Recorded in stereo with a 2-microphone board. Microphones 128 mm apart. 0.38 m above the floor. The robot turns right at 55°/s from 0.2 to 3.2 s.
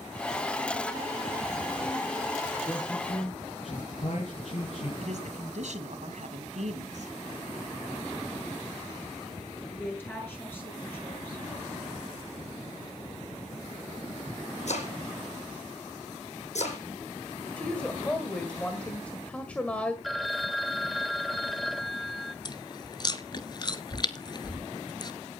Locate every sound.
2.7 s a man speaking: 20° left (ahead or behind), 6 m; by 4.9 s 50° left (ahead or behind), 6 m
5.0 s a man speaking: 65° right (ahead or behind), 2.5 m
9.6 s a woman speaking: 15° left (ahead or behind), 7 m
14.7 s chopping: 60° left (ahead or behind), 9.5 m
17.6 s a woman speaking: 10° left (ahead or behind), 1.7 m
20.0 s a phone ringing: centre (ahead or behind), 1.0 m
22.4 s chewing: 35° left (ahead or behind), 1.1 m